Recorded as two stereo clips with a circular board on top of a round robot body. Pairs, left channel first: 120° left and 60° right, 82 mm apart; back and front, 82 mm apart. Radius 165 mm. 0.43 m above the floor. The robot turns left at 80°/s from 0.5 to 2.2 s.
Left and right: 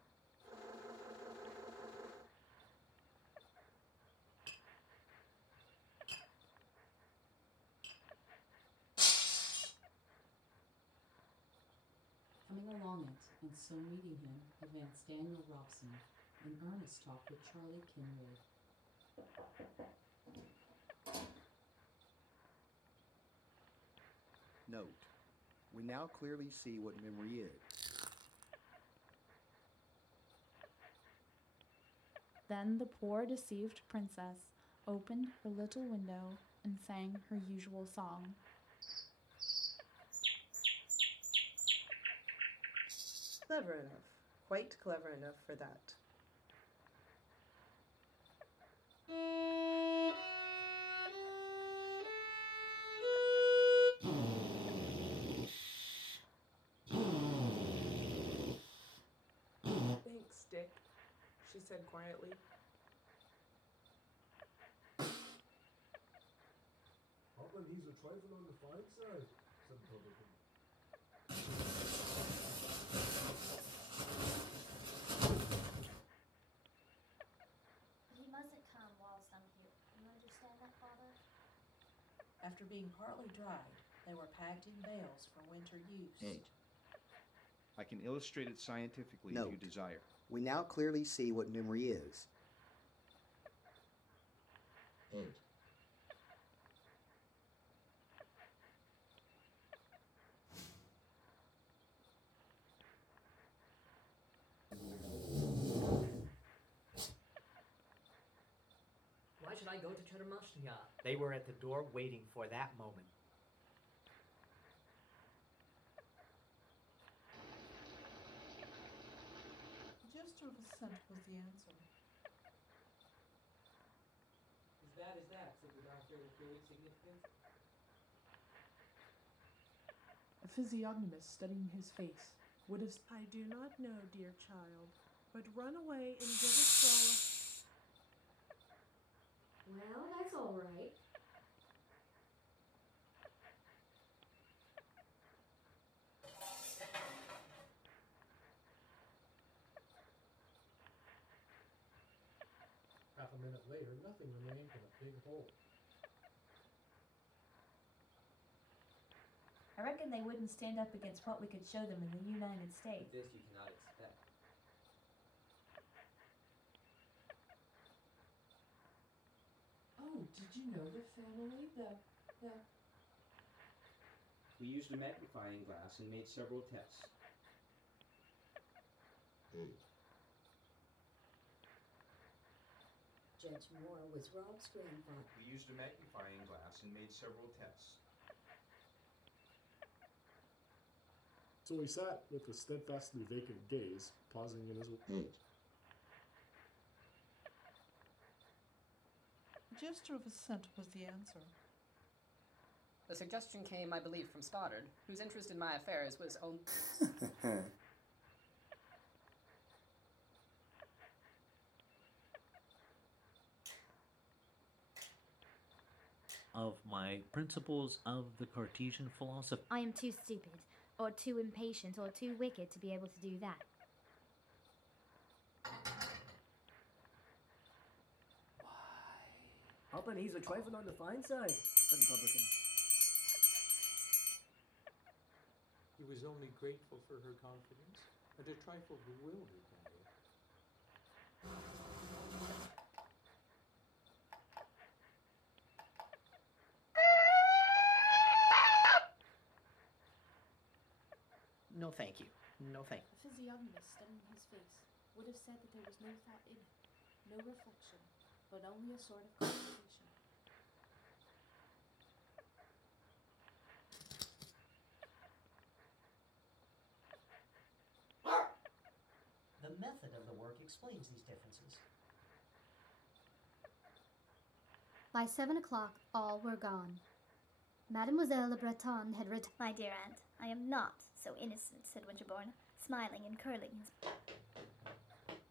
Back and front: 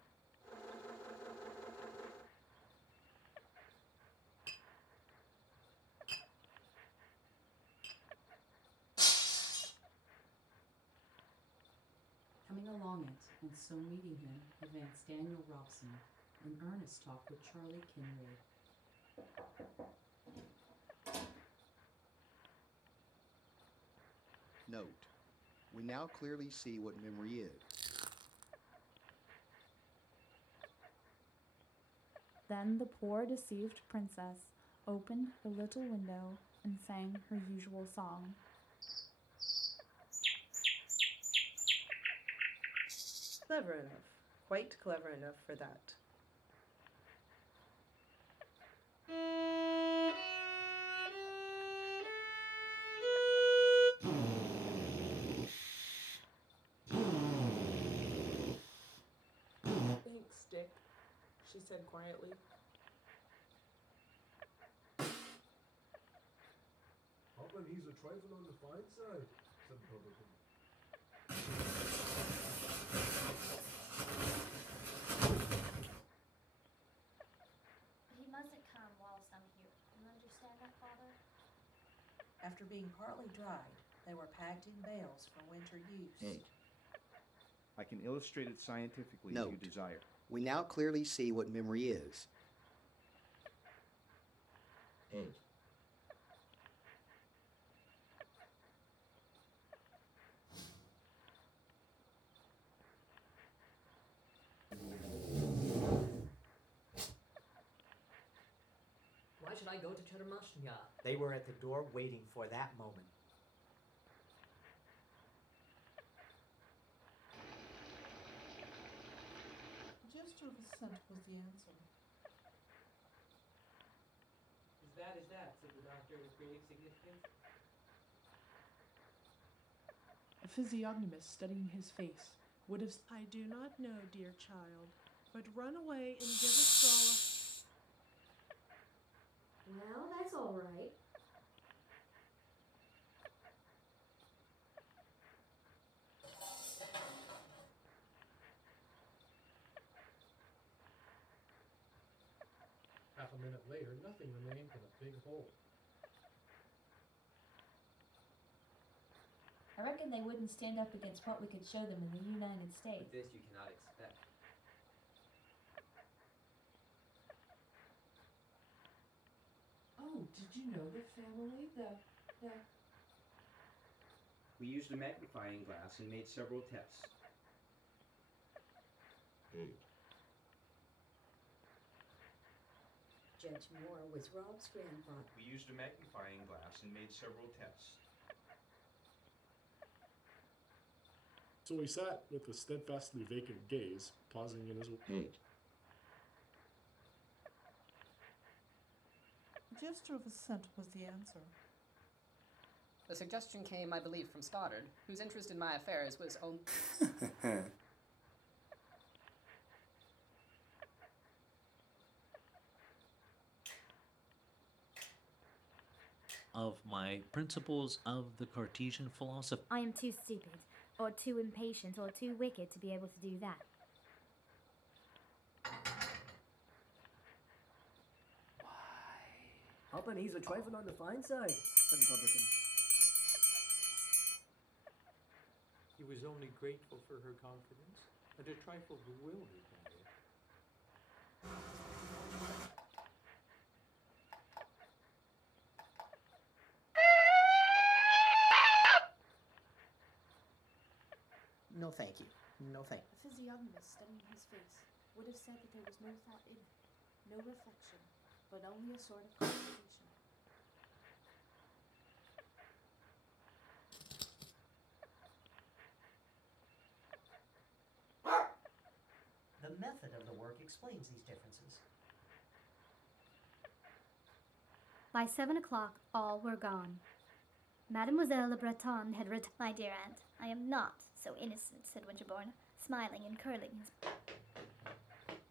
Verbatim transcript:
Coming along it, and so meeting him, advanced Daniel Robson, in earnest talk with Charlie Kinroy. Note, we now clearly see what memory is. Then the poor deceived princess opened the little window and sang her usual song. Clever enough, quite clever enough for that. Thanks, Dick, she said quietly. Hoppin', he's a trifle on the fine side, said the publican. He mustn't come whilst I'm here. You understand that, Father? After being partly dried, they were packed in bales for winter use. Eight. I can illustrate it scientifically Note, if you desire. We now clearly see what memory is. Eight. Why should I go to Tchernomashnya? They were at the door waiting for that moment. A gesture of assent was the answer. As bad as that, said the doctor with great significance. A physiognomist studying his face would have... I do not know, dear child, but run away and give Estrella... Well, that's all right. Half a minute later, nothing remained but a big hole. I reckon they wouldn't stand up against what we could show them in the United States. But this you cannot expect. Oh, did you know the family? The, the... We used a magnifying glass and made several tests. Hmm. Judge Moore was Rob's grandfather. We used a magnifying glass and made several tests. So he sat with a steadfastly vacant gaze, pausing in his... Hmm. A gesture of assent was the answer. The suggestion came, I believe, from Stoddard, whose interest in my affairs was only... of my principles of the Cartesian philosophy. I am too stupid, or too impatient, or too wicked to be able to do that. Hoppin', he's a trifle on the fine side, said the publican. He was only grateful for her confidence, and a trifle bewildered by it. No thank you. No thank you. The physiognomist studying his face would have said that there was no thought in it, no reflection, but only a sort of contemplation. The method of the work explains these differences. By seven o'clock, all were gone. Mademoiselle Le Breton had returned. My dear aunt, I am not so innocent, said Winterbourne, smiling and curling his...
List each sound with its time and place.
4.5 s tapping: 65° right, 8.5 m
9.0 s breaking glass: 145° left, 2.5 m
12.4 s a woman speaking: 75° right, 7.5 m
19.2 s knocking: 60° right, 8 m
24.7 s a man speaking: 105° right, 0.9 m
27.7 s crushing: 25° right, 0.6 m
32.5 s a woman speaking: 140° right, 1.2 m
38.8 s a bird: 90° right, 0.7 m
43.5 s a woman speaking: 45° right, 1.5 m
49.1 s a violin: 70° right, 7 m
54.0 s a drill: 60° right, 4.5 m
60.0 s a woman speaking: 170° left, 2.5 m
65.0 s a snare drum: 90° right, 5 m
67.4 s a man speaking: 80° right, 7.5 m
71.3 s crumpling: 65° right, 6.5 m
78.1 s a woman speaking: 100° right, 5 m
82.4 s a woman speaking: 135° left, 2.5 m
86.2 s a man speaking: 35° left, 1.3 m
87.8 s a man speaking: 160° right, 0.9 m
89.3 s a man speaking: 85° left, 0.9 m
95.1 s a man speaking: 70° right, 3 m
100.5 s a whoosh: 165° left, 1.6 m
104.7 s tape being pulled: 80° right, 5.5 m
109.4 s a man speaking: 120° right, 2.5 m
111.0 s a man speaking: 130° right, 2 m
117.3 s boiling: 80° right, 3.5 m
120.0 s a woman speaking: 165° left, 3.5 m
124.8 s a man speaking: 85° right, 6 m
130.4 s a woman speaking: 80° right, 1.1 m
133.1 s a woman speaking: 95° right, 1.3 m
136.2 s a hiss: 175° right, 1.8 m
139.7 s a woman speaking: 50° right, 2.5 m
146.2 s dishes clattering: 165° right, 1.9 m
153.2 s a man speaking: 80° right, 7.5 m
159.8 s a woman speaking: 175° left, 3.5 m
163.0 s a man speaking: 75° right, 8.5 m
170.0 s a woman speaking: 70° right, 4.5 m
174.6 s a man speaking: 60° right, 8 m
179.5 s a man speaking: 115° left, 1.9 m
183.4 s a woman speaking: 80° right, 3 m
185.3 s a man speaking: 105° right, 4.5 m
191.7 s a man speaking: 90° left, 2.0 m
195.1 s a man speaking: 70° right, 1.1 m
199.7 s a woman speaking: 15° left, 1.1 m
203.1 s a man speaking: 25° right, 1.3 m
206.7 s laughter: 80° right, 1.0 m
213.7 s a finger snap: 100° right, 4.5 m
216.5 s a man speaking: 85° right, 0.7 m
219.7 s a woman speaking: 130° right, 0.8 m
225.6 s dishes clattering: 100° right, 3.5 m
228.6 s whispering: 75° right, 4 m
229.9 s a man speaking: 150° left, 1.5 m
231.5 s a bell: 120° left, 1.7 m
236.0 s a man speaking: 120° left, 1.9 m
241.4 s breathing: 80° right, 8 m
242.8 s an alarm clock: 120° right, 2.5 m
246.9 s a scream: 85° left, 1.1 m
251.7 s a man speaking: 170° right, 1.4 m
253.1 s a woman speaking: 140° left, 1.7 m
259.4 s a snare drum: 70° right, 8 m
263.9 s scissors: 160° left, 0.6 m
268.2 s a dog barking: 60° right, 7 m
269.6 s a man speaking: 65° right, 3.5 m
275.1 s a woman speaking: 60° right, 0.9 m
279.6 s a woman speaking: 60° left, 1.1 m
284.0 s running footsteps: 75° right, 4.5 m; by 285.4 s 70° right, 2.5 m